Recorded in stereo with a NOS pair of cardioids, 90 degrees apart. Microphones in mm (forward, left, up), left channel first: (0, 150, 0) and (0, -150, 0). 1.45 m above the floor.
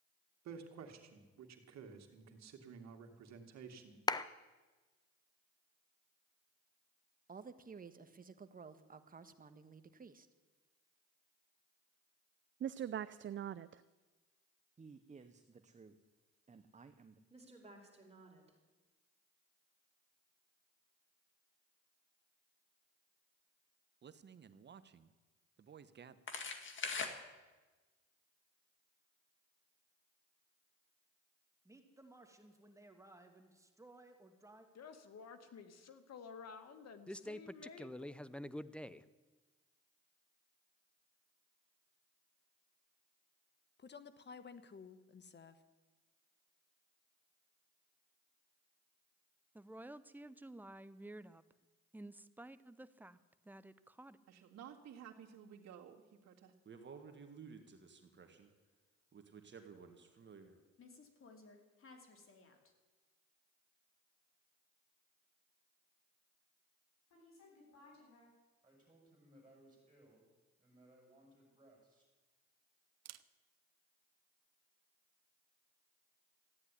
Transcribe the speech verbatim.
First question which occurs in considering our representation. All the periods of physical growth are correspondingly decreased. Mister Baxter nodded. He is the truth, and I am the... Mister Baxter nodded. Listening and watching, the boys gathered. Meet the Martians when they arrive and destroy or drive... Just watch me circle around and... This day particularly me. has been a good day. Put on the pie when cool and serve. The royalty of July reared up, in spite of the fact that it caught it. I shall not be happy till we go, he protested. We have already alluded to this impression, with which everyone is familiar. Missus Poyser has her say out. When he said goodbye to her, I told him that I was ill and that I wanted rest.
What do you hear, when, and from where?
0.5 s a man speaking: 70° right, 2 m
4.1 s a clap: 15° left, 0.6 m
7.3 s a woman speaking: 30° right, 1.3 m
12.6 s a woman speaking: 40° right, 0.5 m
14.8 s a man speaking: 25° right, 0.9 m
17.3 s a woman speaking: 20° right, 4.5 m
24.0 s a man speaking: 40° right, 0.9 m
26.3 s tearing paper: 40° left, 2 m
31.6 s a man speaking: 10° right, 2.5 m
34.8 s a woman speaking: 65° left, 1.9 m
37.1 s a man speaking: 5° left, 0.7 m
43.8 s a woman speaking: 35° left, 1.3 m
49.5 s a woman speaking: 5° right, 0.8 m
54.3 s a woman speaking: 65° right, 2 m
56.6 s a man speaking: 40° right, 1.9 m
60.8 s a woman speaking: 50° left, 3 m
67.1 s a woman speaking: 65° left, 9.5 m
68.6 s a man speaking: 15° right, 7 m
73.0 s a camera shutter: 65° right, 0.8 m